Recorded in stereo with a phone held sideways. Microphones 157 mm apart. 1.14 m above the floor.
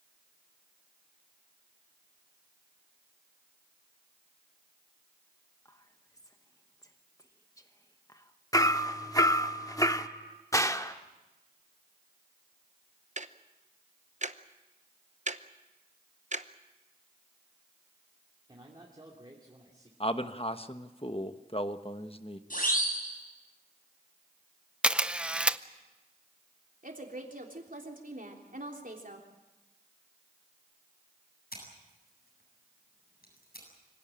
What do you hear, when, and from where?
5.7 s whispering: 20° left (ahead or behind), 1.0 m
8.5 s hammering: 20° left (ahead or behind), 0.7 m
10.5 s a gunshot: 20° left (ahead or behind), 0.7 m
13.2 s ticking: 50° right (ahead or behind), 0.8 m
18.5 s a man speaking: 30° right (ahead or behind), 2.5 m
20.0 s a man speaking: 40° left (ahead or behind), 1.1 m
22.5 s a siren: 60° left (ahead or behind), 9.5 m
24.8 s a camera shutter: 5° right (ahead or behind), 0.5 m
26.8 s a woman speaking: 60° right (ahead or behind), 3.5 m
31.5 s scissors: 85° left, 8 m